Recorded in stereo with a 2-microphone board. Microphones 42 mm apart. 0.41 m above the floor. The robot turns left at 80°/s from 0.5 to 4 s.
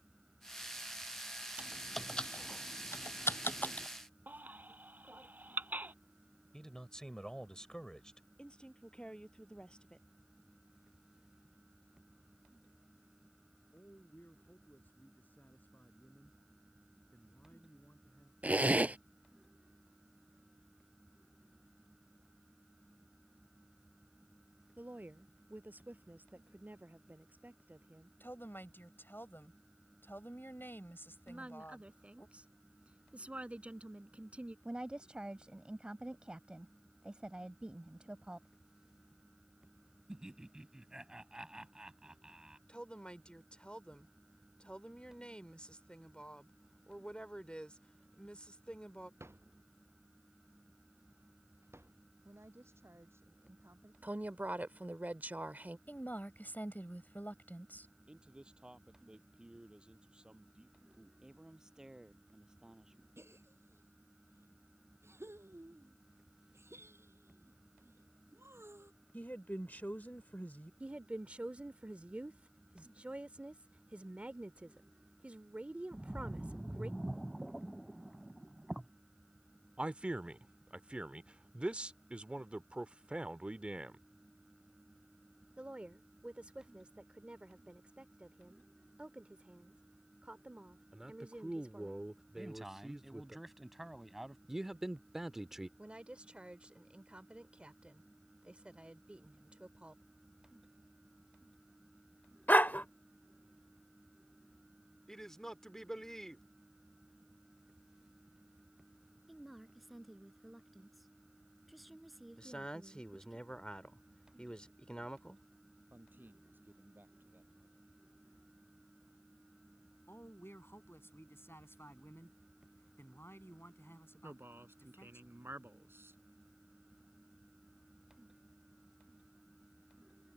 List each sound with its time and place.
1.6 s typing on a keyboard: 25° right (ahead or behind); by 3.9 s 25° left (ahead or behind)
4.3 s a baby crying: 45° right (ahead or behind)
6.5 s a man speaking: 15° left (ahead or behind)
8.4 s a woman speaking: 25° left (ahead or behind)
13.7 s a man speaking: 45° left (ahead or behind)
18.4 s a zipper: 40° right (ahead or behind)
24.8 s a woman speaking: 45° right (ahead or behind)
28.2 s a woman speaking: 60° left (ahead or behind)
31.3 s a woman speaking: 30° right (ahead or behind)
34.6 s a woman speaking: 25° right (ahead or behind)
40.1 s laughter: 20° right (ahead or behind)
42.7 s a woman speaking: 25° left (ahead or behind)
49.2 s a thud: 90° right
52.2 s a woman speaking: 85° right
54.0 s a woman speaking: 40° right (ahead or behind)
55.9 s a woman speaking: 45° left (ahead or behind)
58.1 s a man speaking: 25° right (ahead or behind)
61.2 s a man speaking: 15° right (ahead or behind)
63.2 s a gasp: 85° right
69.1 s a woman speaking: 45° left (ahead or behind)
70.8 s a woman speaking: 35° right (ahead or behind)
75.9 s a splash: centre (ahead or behind)
79.8 s a man speaking: 25° right (ahead or behind)
85.6 s a woman speaking: 30° right (ahead or behind)
90.9 s a man speaking: 10° right (ahead or behind)
92.4 s a man speaking: 5° right (ahead or behind)
94.5 s a man speaking: 10° right (ahead or behind)
95.8 s a woman speaking: 30° right (ahead or behind)
102.5 s a dog barking: 45° left (ahead or behind)
105.1 s a man speaking: 10° left (ahead or behind)
109.3 s a woman speaking: centre (ahead or behind)
112.4 s a man speaking: 25° left (ahead or behind)
115.9 s a man speaking: 50° right (ahead or behind)
120.1 s a man speaking: 70° left (ahead or behind)
124.2 s a man speaking: 65° right (ahead or behind)